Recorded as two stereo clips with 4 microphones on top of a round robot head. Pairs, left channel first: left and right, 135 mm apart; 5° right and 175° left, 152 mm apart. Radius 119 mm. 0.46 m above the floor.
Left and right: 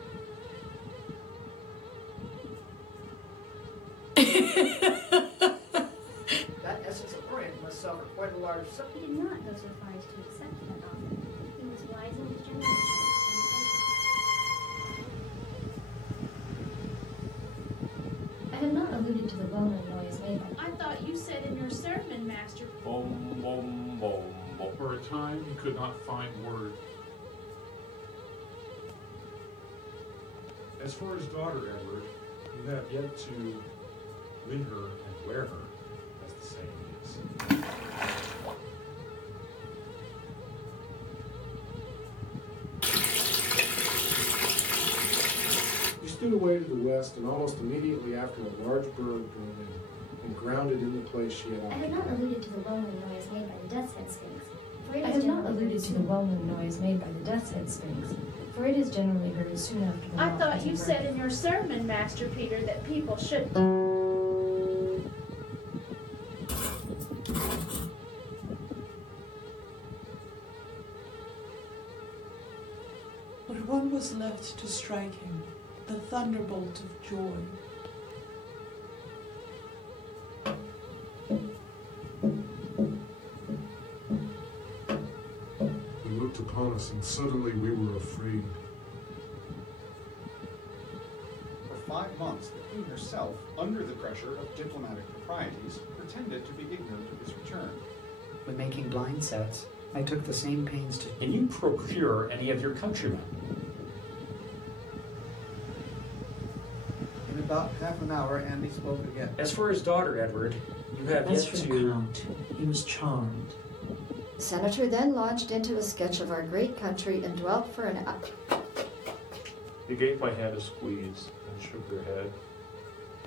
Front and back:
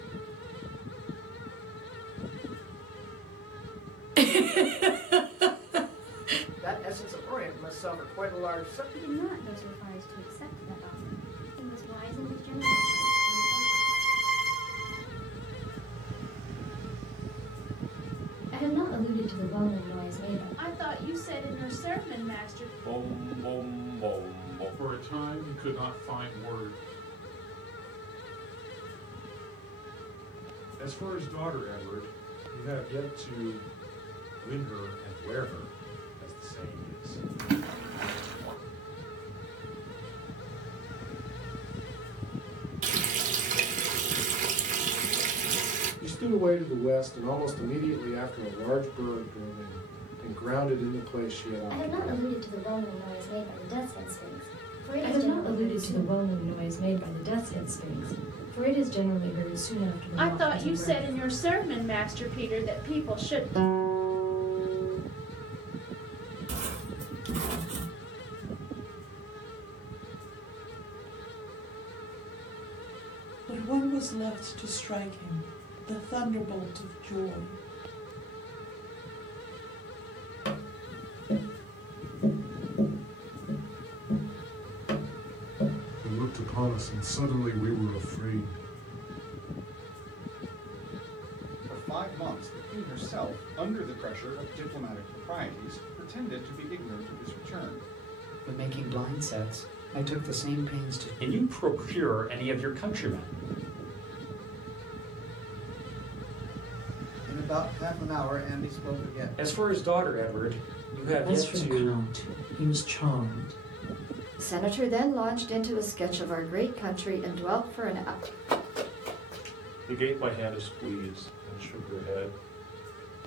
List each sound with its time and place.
4.2 s a giggle: 140° left, 0.7 m
6.6 s a man speaking: 75° left, 1.4 m
8.9 s a woman speaking: 50° left, 1.5 m
12.6 s a violin: 85° left, 1.2 m
18.5 s a woman speaking: straight ahead, 1.2 m
20.6 s a woman speaking: 115° left, 1.2 m
22.8 s singing: 155° left, 0.7 m
24.8 s a man speaking: 130° left, 1.6 m
30.8 s a man speaking: 95° left, 1.5 m
37.4 s a splash: 175° left, 0.6 m
42.8 s a running tap: 170° left, 0.5 m
46.0 s a man speaking: 80° left, 1.7 m
51.7 s a woman speaking: 55° left, 1.6 m
55.0 s a woman speaking: 25° left, 1.6 m
60.2 s a woman speaking: 75° left, 1.3 m
63.5 s a guitar: 150° left, 0.8 m
66.5 s writing: 140° left, 0.8 m
73.5 s a woman speaking: straight ahead, 1.3 m
80.5 s tapping: 5° right, 0.7 m
86.0 s a man speaking: 100° left, 2.5 m
91.7 s a man speaking: 95° left, 1.9 m
98.5 s a man speaking: 160° left, 1.0 m
101.2 s a man speaking: 110° right, 0.9 m
107.3 s a man speaking: 145° left, 1.1 m
109.4 s a man speaking: 125° left, 1.1 m
111.2 s a woman speaking: 30° right, 0.8 m
114.4 s a woman speaking: 125° right, 0.7 m
118.2 s running footsteps: 60° left, 1.7 m; by 119.5 s 35° left, 1.4 m
119.9 s a man speaking: 145° left, 1.1 m